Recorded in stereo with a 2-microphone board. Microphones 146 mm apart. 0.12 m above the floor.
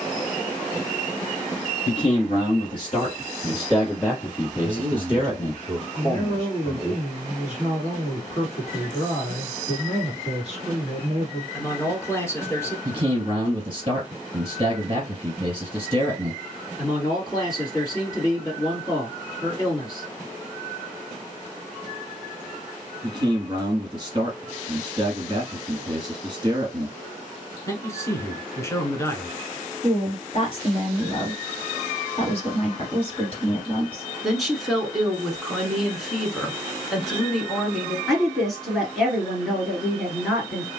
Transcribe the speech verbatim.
He came round with a start and staggered back a few paces to stare at me. The routine was not only perfectly dry, but manifestly had never... Among all classes, there's... He came round with a start and staggered back a few paces to stare at me. Among all classes, there seemed to be but one thought, her illness. He came round with a start and staggered back a few paces to stare at me. Can't you see him and show him the diamond? Ooh, that's the man you love. That was what my heart whispered to me at once. Then she fell ill with Crimean fever, and through the army... That I did this to let everyone know that we had not been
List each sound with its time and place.
1.9 s a man speaking: 40° left (ahead or behind), 1.7 m; by 5.6 s 10° left (ahead or behind), 2 m
4.6 s a man speaking: 35° right (ahead or behind), 1.6 m
6.0 s a man speaking: 25° left (ahead or behind), 1.7 m
11.5 s a man speaking: 20° left (ahead or behind), 1.1 m
12.8 s a man speaking: 30° right (ahead or behind), 2 m
16.8 s a man speaking: 25° left (ahead or behind), 2 m
23.0 s a man speaking: 30° right (ahead or behind), 1.6 m
27.7 s a man speaking: 20° left (ahead or behind), 1.2 m
29.8 s a woman speaking: 40° left (ahead or behind), 1.8 m
34.2 s a woman speaking: centre (ahead or behind), 1.0 m
38.1 s a woman speaking: centre (ahead or behind), 2 m